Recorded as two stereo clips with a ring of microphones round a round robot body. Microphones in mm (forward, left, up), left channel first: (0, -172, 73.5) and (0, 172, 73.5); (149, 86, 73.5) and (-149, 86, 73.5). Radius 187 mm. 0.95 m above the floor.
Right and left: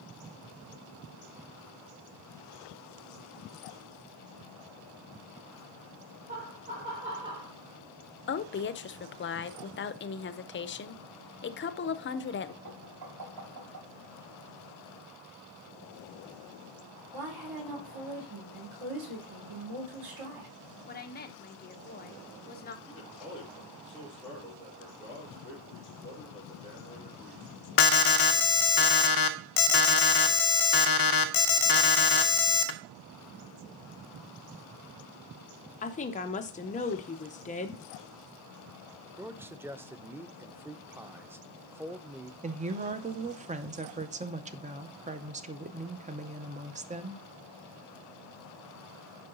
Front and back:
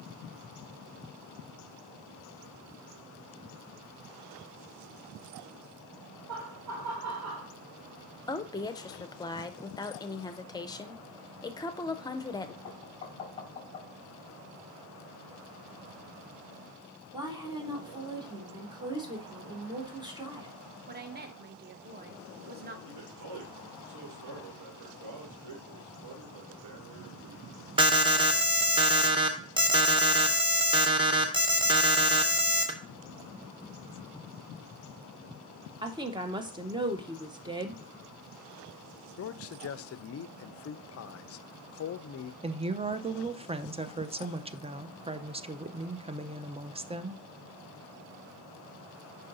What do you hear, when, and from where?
6.3 s laughter: 155° left, 1.9 m; by 7.5 s 165° left, 1.2 m
8.3 s a woman speaking: 65° right, 0.6 m
12.6 s knocking: 75° left, 4.5 m
17.1 s a woman speaking: 105° left, 3.5 m
20.9 s a woman speaking: 140° right, 0.9 m
22.9 s a man speaking: 175° left, 3.5 m
27.8 s an alarm: 105° right, 0.6 m
35.8 s a woman speaking: 125° right, 0.6 m
39.2 s a man speaking: 10° left, 0.5 m
42.4 s a woman speaking: 130° left, 0.7 m